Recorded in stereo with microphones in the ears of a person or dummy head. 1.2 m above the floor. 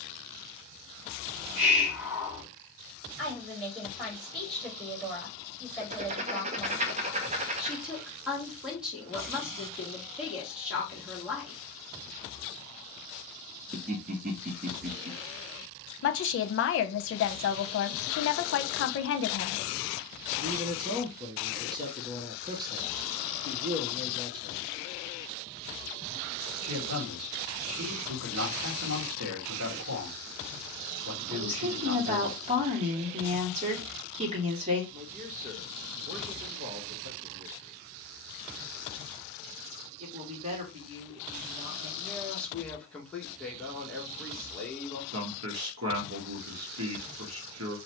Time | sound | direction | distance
1.4 | a hiss | 10° right (ahead or behind) | 3 m
3.2 | a woman speaking | centre (ahead or behind) | 3 m
5.8 | writing | 35° right (ahead or behind) | 0.6 m
7.6 | a woman speaking | 5° right (ahead or behind) | 2.5 m
13.7 | laughter | 45° right (ahead or behind) | 0.7 m
16.0 | a woman speaking | 60° left (ahead or behind) | 0.7 m
20.4 | a man speaking | 20° right (ahead or behind) | 0.8 m
26.6 | a man speaking | 80° right | 1.6 m
31.3 | a woman speaking | 35° right (ahead or behind) | 2.0 m
34.9 | a man speaking | 45° right (ahead or behind) | 1.1 m
40.0 | a woman speaking | 35° right (ahead or behind) | 2 m
42.0 | a man speaking | 5° left (ahead or behind) | 1.7 m
45.1 | a man speaking | 75° right (ahead or behind) | 1.5 m